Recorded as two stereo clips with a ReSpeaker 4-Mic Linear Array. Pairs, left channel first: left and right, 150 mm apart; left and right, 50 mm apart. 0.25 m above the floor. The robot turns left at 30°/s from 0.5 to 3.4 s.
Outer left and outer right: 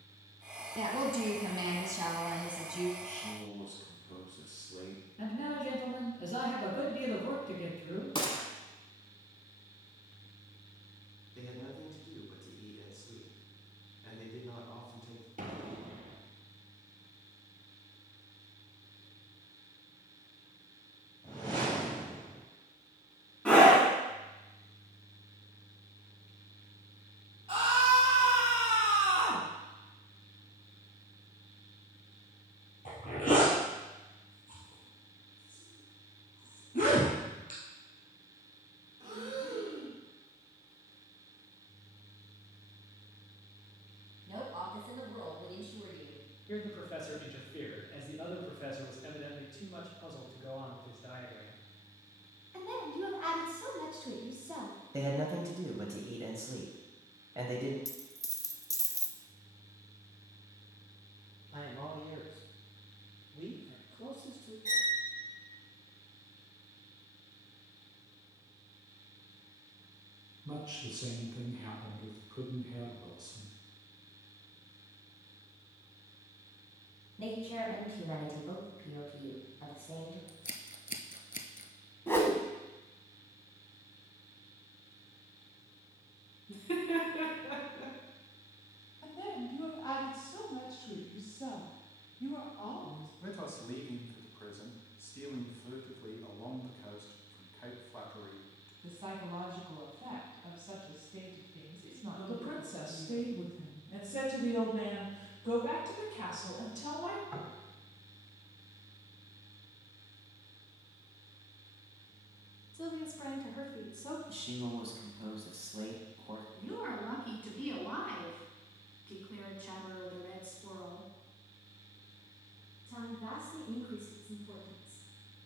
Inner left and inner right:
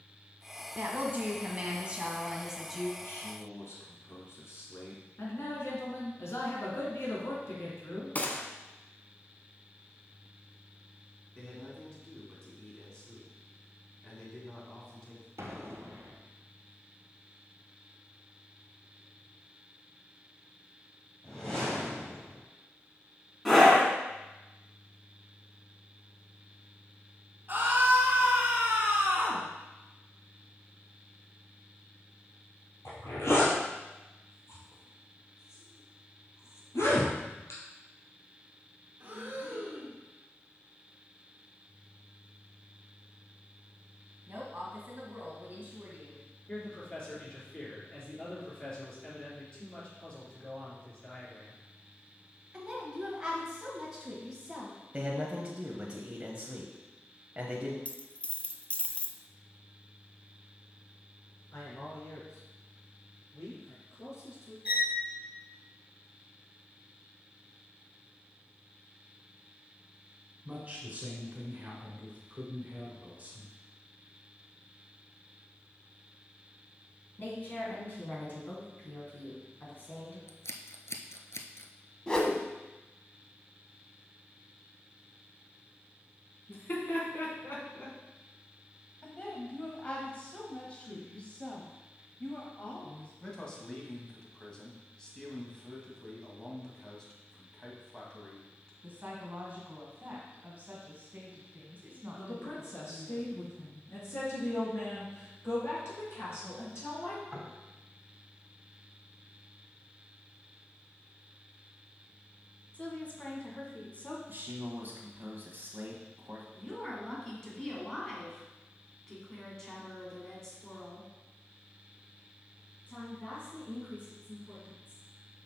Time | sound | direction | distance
0.8 | a woman speaking | 115° right | 1.4 m
3.0 | a man speaking | 65° left (ahead or behind) | 2.5 m
5.2 | a man speaking | 65° left (ahead or behind) | 2.5 m
8.2 | a gunshot | 35° left (ahead or behind) | 1.0 m
11.3 | a man speaking | 25° left (ahead or behind) | 2.5 m
15.4 | an explosion | 75° right (ahead or behind) | 1.5 m
21.2 | a whoosh | 15° left (ahead or behind) | 3 m
23.4 | a scream | 5° left (ahead or behind) | 2 m
27.5 | a scream | 40° right (ahead or behind) | 1.7 m
32.9 | a zipper | 70° left (ahead or behind) | 2.5 m
39.0 | breathing | 35° right (ahead or behind) | 1.6 m
44.3 | a woman speaking | 35° right (ahead or behind) | 2 m
46.5 | a man speaking | 25° left (ahead or behind) | 3 m
52.5 | a woman speaking | 10° right (ahead or behind) | 1.1 m
54.9 | a man speaking | 25° right (ahead or behind) | 0.9 m
57.9 | a dropped coin | 25° left (ahead or behind) | 0.6 m
61.5 | a man speaking | 65° left (ahead or behind) | 3.5 m
64.7 | a violin | 25° right (ahead or behind) | 1.6 m
70.5 | a man speaking | 20° right (ahead or behind) | 1.7 m
77.2 | a woman speaking | 45° left (ahead or behind) | 2.5 m
80.3 | scissors | 75° left (ahead or behind) | 0.6 m
82.1 | a whoosh | 15° left (ahead or behind) | 0.9 m
86.5 | laughter | 45° left (ahead or behind) | 2 m
89.0 | a woman speaking | 25° left (ahead or behind) | 1.3 m
93.2 | a man speaking | 15° left (ahead or behind) | 1.7 m
98.8 | a woman speaking | 35° right (ahead or behind) | 1.8 m
102.2 | a woman speaking | 60° left (ahead or behind) | 3.5 m
107.3 | knocking | 5° right (ahead or behind) | 1.8 m
112.7 | a woman speaking | 30° left (ahead or behind) | 1.6 m
114.3 | a man speaking | 45° right (ahead or behind) | 1.3 m
116.5 | a woman speaking | 10° left (ahead or behind) | 2.5 m
122.9 | a woman speaking | 35° left (ahead or behind) | 2.5 m